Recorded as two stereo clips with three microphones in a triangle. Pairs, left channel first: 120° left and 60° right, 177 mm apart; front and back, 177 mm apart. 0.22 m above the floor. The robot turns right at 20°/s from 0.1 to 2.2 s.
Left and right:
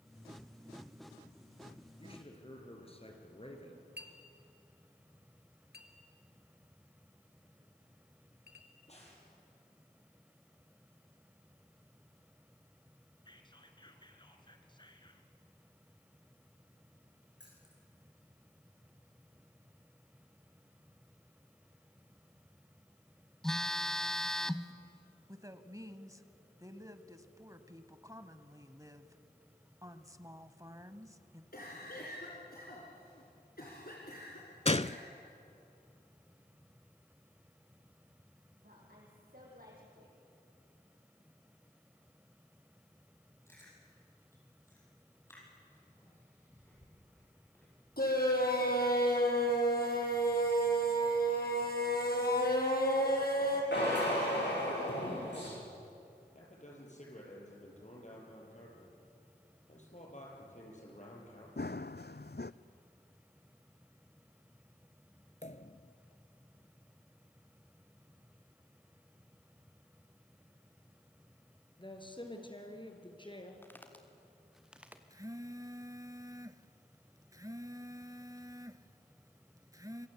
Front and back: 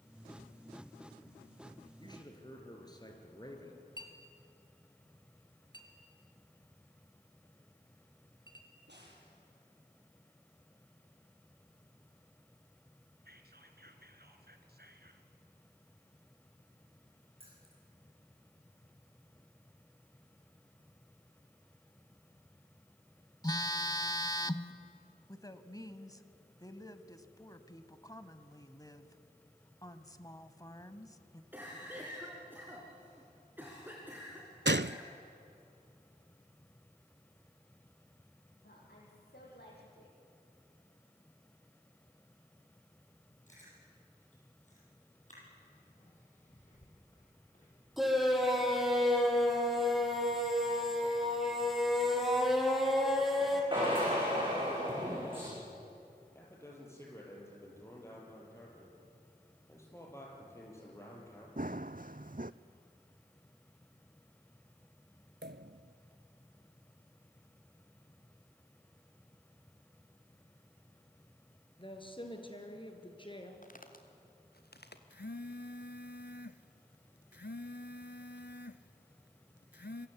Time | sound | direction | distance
2.0 | a man speaking | 60° left | 4.5 m
4.0 | a clink | 60° right | 3 m
5.7 | a clink | 60° right | 2.5 m
8.9 | a crack | 170° left | 6.5 m
13.2 | whispering | straight behind | 3 m
17.4 | keys jangling | 120° left | 9 m
23.4 | a phone buzzing | 35° left | 0.7 m
25.3 | a woman speaking | 25° right | 1.2 m
31.5 | a cough | 100° left | 3.5 m
34.6 | a gunshot | 175° left | 0.6 m
38.6 | a woman speaking | 25° right | 8 m
43.5 | chewing | 45° left | 8 m
48.0 | a shout | 90° left | 6.5 m
53.7 | a drill | 120° left | 10 m
56.4 | a man speaking | 75° left | 7 m
61.6 | running footsteps | 140° left | 0.7 m
65.4 | a pop | 170° left | 0.8 m
71.8 | a woman speaking | 60° left | 3.5 m
73.6 | footsteps | 40° left | 3.5 m
75.1 | a phone buzzing | 10° left | 0.9 m